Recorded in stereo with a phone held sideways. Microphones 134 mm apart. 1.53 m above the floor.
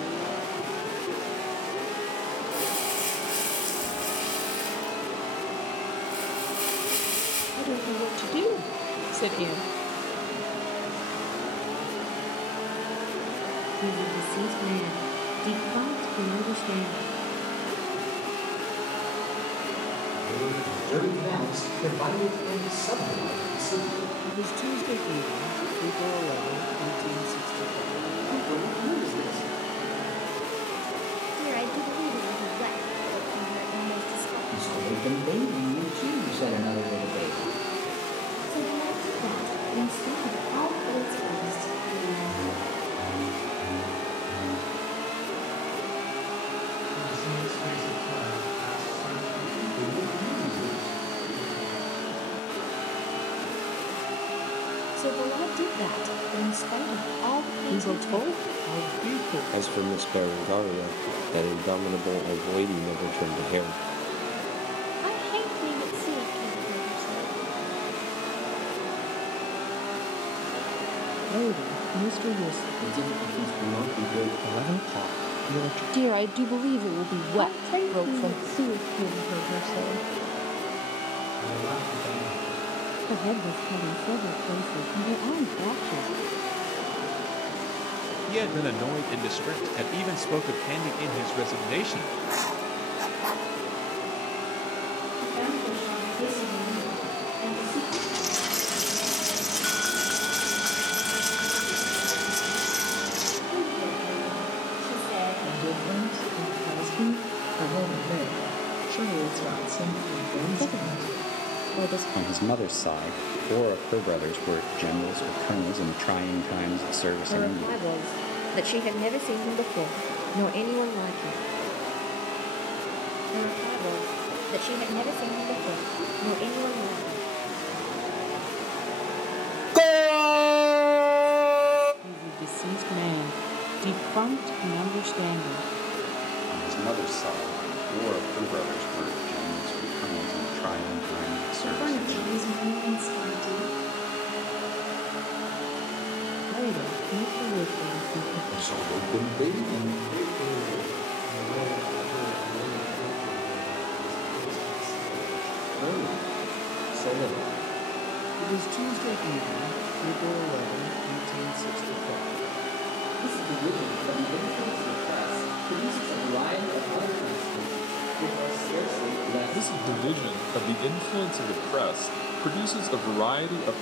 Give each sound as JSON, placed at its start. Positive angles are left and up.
{"t": 2.5, "sound": "crumpling", "side_deg": 85, "distance_m": 7.0}
{"t": 7.6, "sound": "a woman speaking", "side_deg": 50, "distance_m": 1.0}
{"t": 13.8, "sound": "a woman speaking", "side_deg": -70, "distance_m": 2.0}
{"t": 20.1, "sound": "a man speaking", "side_deg": 30, "distance_m": 8.0}
{"t": 24.3, "sound": "a man speaking", "side_deg": 55, "distance_m": 0.9}
{"t": 28.3, "sound": "a man speaking", "side_deg": -75, "distance_m": 4.0}
{"t": 31.4, "sound": "a woman speaking", "side_deg": -80, "distance_m": 1.1}
{"t": 34.5, "sound": "a man speaking", "side_deg": -55, "distance_m": 2.5}
{"t": 38.5, "sound": "a woman speaking", "side_deg": 65, "distance_m": 3.0}
{"t": 40.9, "sound": "a woman speaking", "side_deg": 85, "distance_m": 4.0}
{"t": 42.3, "sound": "a whoosh", "side_deg": -35, "distance_m": 0.7}
{"t": 47.0, "sound": "a man speaking", "side_deg": 25, "distance_m": 8.5}
{"t": 49.5, "sound": "a man speaking", "side_deg": -75, "distance_m": 7.0}
{"t": 55.0, "sound": "a woman speaking", "side_deg": 55, "distance_m": 1.4}
{"t": 57.7, "sound": "a woman speaking", "side_deg": 15, "distance_m": 1.0}
{"t": 59.5, "sound": "a man speaking", "side_deg": -55, "distance_m": 0.7}
{"t": 65.0, "sound": "a woman speaking", "side_deg": -45, "distance_m": 1.1}
{"t": 71.3, "sound": "a woman speaking", "side_deg": -40, "distance_m": 1.5}
{"t": 72.8, "sound": "a man speaking", "side_deg": -30, "distance_m": 3.0}
{"t": 74.4, "sound": "a man speaking", "side_deg": -55, "distance_m": 0.6}
{"t": 75.9, "sound": "a woman speaking", "side_deg": -45, "distance_m": 0.6}
{"t": 77.4, "sound": "a woman speaking", "side_deg": 25, "distance_m": 0.9}
{"t": 81.4, "sound": "a man speaking", "side_deg": 5, "distance_m": 8.5}
{"t": 83.1, "sound": "a woman speaking", "side_deg": 60, "distance_m": 0.7}
{"t": 88.3, "sound": "a man speaking", "side_deg": 0, "distance_m": 0.7}
{"t": 92.2, "sound": "writing", "side_deg": -25, "distance_m": 0.8}
{"t": 95.2, "sound": "a woman speaking", "side_deg": -65, "distance_m": 3.5}
{"t": 97.9, "sound": "a dropped coin", "side_deg": 0, "distance_m": 0.8}
{"t": 103.5, "sound": "a woman speaking", "side_deg": -65, "distance_m": 6.5}
{"t": 105.4, "sound": "a woman speaking", "side_deg": -35, "distance_m": 2.5}
{"t": 110.5, "sound": "a woman speaking", "side_deg": 40, "distance_m": 0.8}
{"t": 112.2, "sound": "a man speaking", "side_deg": 85, "distance_m": 0.8}
{"t": 117.3, "sound": "a woman speaking", "side_deg": 85, "distance_m": 1.1}
{"t": 123.3, "sound": "a woman speaking", "side_deg": -65, "distance_m": 1.8}
{"t": 129.8, "sound": "a shout", "side_deg": -5, "distance_m": 0.8}
{"t": 132.0, "sound": "a woman speaking", "side_deg": -45, "distance_m": 0.8}
{"t": 136.5, "sound": "a man speaking", "side_deg": 5, "distance_m": 2.5}
{"t": 141.6, "sound": "a woman speaking", "side_deg": 20, "distance_m": 4.0}
{"t": 146.5, "sound": "a woman speaking", "side_deg": 10, "distance_m": 1.6}
{"t": 148.5, "sound": "a man speaking", "side_deg": -40, "distance_m": 3.5}
{"t": 150.0, "sound": "a man speaking", "side_deg": 75, "distance_m": 5.0}
{"t": 155.8, "sound": "a man speaking", "side_deg": -45, "distance_m": 2.5}
{"t": 158.4, "sound": "a man speaking", "side_deg": 80, "distance_m": 1.3}
{"t": 163.2, "sound": "a man speaking", "side_deg": -85, "distance_m": 3.5}
{"t": 169.5, "sound": "a man speaking", "side_deg": 35, "distance_m": 1.2}